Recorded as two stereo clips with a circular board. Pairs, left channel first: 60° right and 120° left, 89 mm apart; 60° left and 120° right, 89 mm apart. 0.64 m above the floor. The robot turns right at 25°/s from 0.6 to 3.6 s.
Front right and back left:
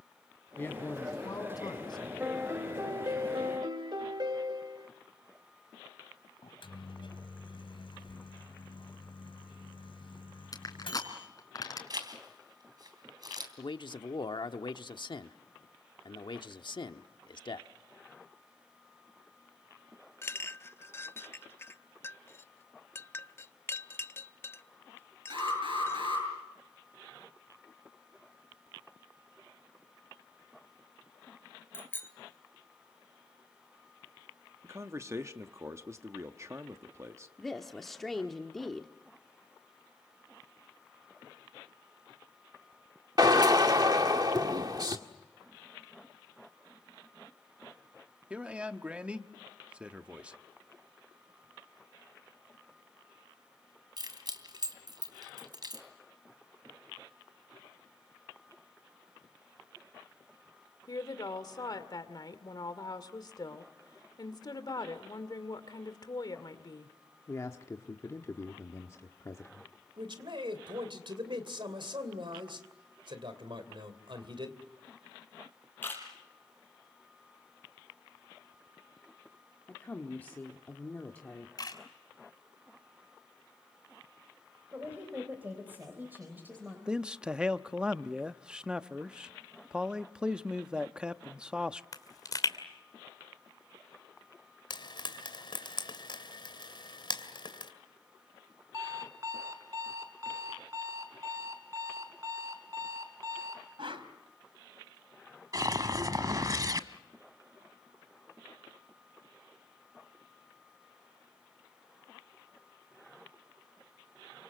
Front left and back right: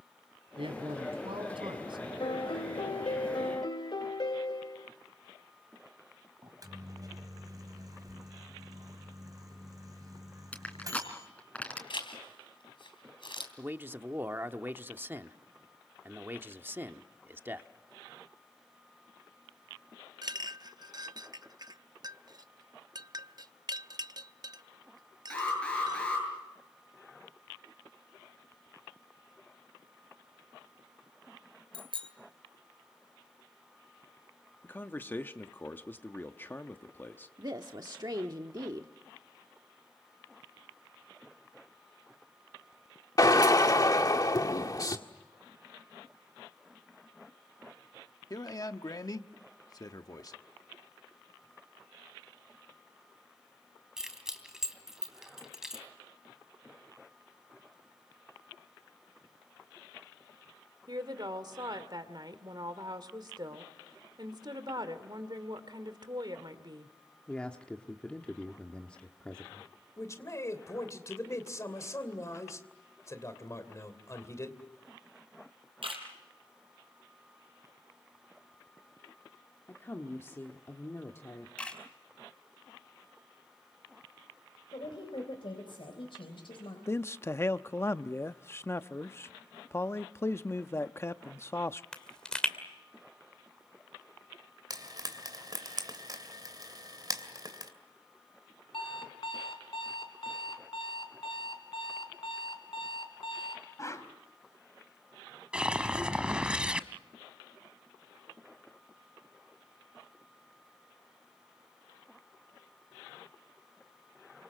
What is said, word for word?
The wages of war are the wages of sin, and the wages of sin is death. The conversation, of course, was the real charm of the place. This was strange indeed. Here I am, Granny, said her voice. Here the dolls saw it that night when all the house was still, and stood about it, wondering what kind of toy it might be. We asked if we could interview the minister president. Which may have pointed to the midsummer sunrise, said Doctor Martineau, unheeded. I come, you see, of the military. But when he heard what David said, he changed his mind. Thence to Hail Columbia, Snuffers. Polly, please move that cup and saucer.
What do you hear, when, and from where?
0.6 s a man speaking: 125° right, 4.5 m; by 2.1 s 90° right, 4.5 m
2.2 s a piano: 55° left, 1.0 m; by 4.9 s 90° left, 1.0 m
6.4 s a microwave: 75° right, 3.5 m
10.5 s crushing: 15° right, 3.5 m
11.9 s a zipper: 80° left, 3.5 m
13.6 s a man speaking: 55° right, 1.1 m
20.2 s a clink: 110° right, 0.5 m
25.3 s an alarm: 140° left, 9 m
31.7 s a bicycle bell: 125° right, 2.5 m
34.6 s a man speaking: 105° left, 1.2 m
37.4 s a woman speaking: 145° right, 1.1 m
43.2 s a drill: 95° left, 1.9 m
48.3 s a man speaking: 50° left, 1.2 m
54.0 s keys jangling: 155° left, 3 m
60.9 s a woman speaking: 90° right, 2 m
67.3 s a man speaking: 15° right, 1.3 m
70.0 s a man speaking: 115° left, 3 m
75.8 s a camera shutter: 130° right, 5.5 m
79.7 s a woman speaking: 5° left, 1.4 m
81.6 s a camera shutter: 15° right, 4.5 m
84.7 s a woman speaking: 55° left, 3.5 m
86.9 s a man speaking: 50° left, 0.7 m
91.9 s a pop: 20° right, 2.5 m
94.7 s frying: 80° right, 2.5 m
98.7 s an alarm clock: 70° left, 3.5 m
103.8 s a whoosh: 115° left, 2 m
105.5 s a whoosh: 165° left, 1.0 m